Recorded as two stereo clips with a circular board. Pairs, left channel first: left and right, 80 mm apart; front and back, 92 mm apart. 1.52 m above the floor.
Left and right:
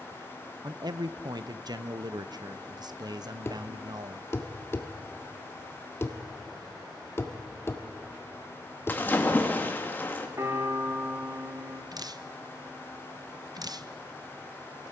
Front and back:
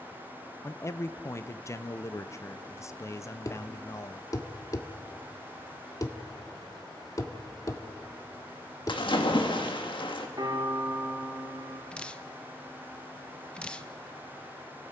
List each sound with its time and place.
0.6 s a man speaking: 60° right, 0.9 m
3.5 s a thud: 40° left, 1.6 m
8.9 s a splash: 25° left, 2.0 m
10.4 s a piano: 130° right, 4.5 m
11.9 s dripping: 75° right, 0.6 m